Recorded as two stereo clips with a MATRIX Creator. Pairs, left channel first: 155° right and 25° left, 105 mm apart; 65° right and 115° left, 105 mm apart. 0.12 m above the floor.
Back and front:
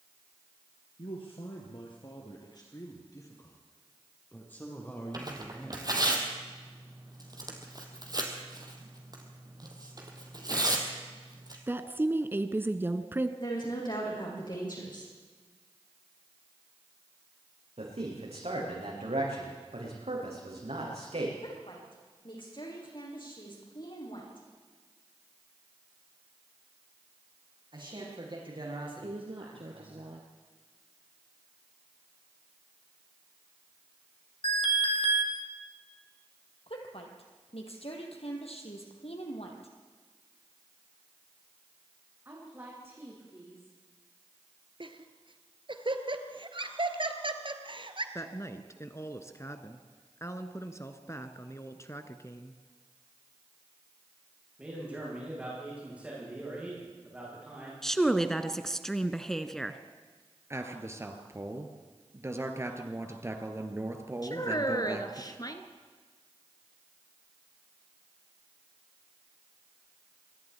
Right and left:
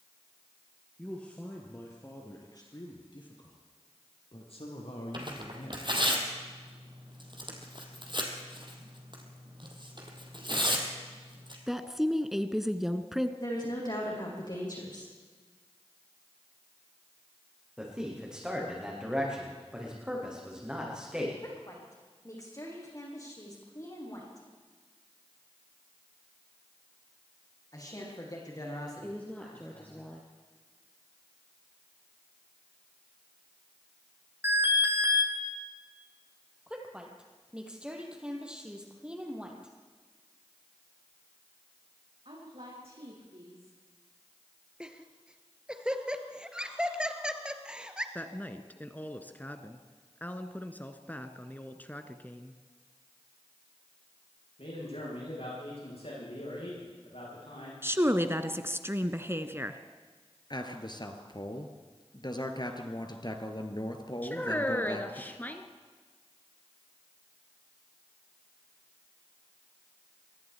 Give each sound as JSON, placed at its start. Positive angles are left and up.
{"t": 1.0, "sound": "a man speaking", "azimuth_deg": -150, "distance_m": 3.0}
{"t": 5.1, "sound": "tearing paper", "azimuth_deg": 70, "distance_m": 3.0}
{"t": 11.7, "sound": "a woman speaking", "azimuth_deg": 30, "distance_m": 1.1}
{"t": 13.4, "sound": "a woman speaking", "azimuth_deg": -115, "distance_m": 7.0}
{"t": 17.8, "sound": "a man speaking", "azimuth_deg": 30, "distance_m": 7.0}
{"t": 21.4, "sound": "a woman speaking", "azimuth_deg": -125, "distance_m": 7.5}
{"t": 27.7, "sound": "a man speaking", "azimuth_deg": -15, "distance_m": 8.0}
{"t": 29.0, "sound": "a woman speaking", "azimuth_deg": 5, "distance_m": 2.5}
{"t": 34.4, "sound": "an alarm", "azimuth_deg": 180, "distance_m": 3.5}
{"t": 36.7, "sound": "a woman speaking", "azimuth_deg": -165, "distance_m": 4.0}
{"t": 42.2, "sound": "a woman speaking", "azimuth_deg": 90, "distance_m": 6.5}
{"t": 44.8, "sound": "laughter", "azimuth_deg": 35, "distance_m": 1.9}
{"t": 48.1, "sound": "a woman speaking", "azimuth_deg": -125, "distance_m": 1.3}
{"t": 54.6, "sound": "a man speaking", "azimuth_deg": -55, "distance_m": 9.5}
{"t": 57.8, "sound": "a woman speaking", "azimuth_deg": 120, "distance_m": 1.1}
{"t": 60.5, "sound": "a man speaking", "azimuth_deg": -35, "distance_m": 2.5}
{"t": 64.2, "sound": "a woman speaking", "azimuth_deg": -130, "distance_m": 2.0}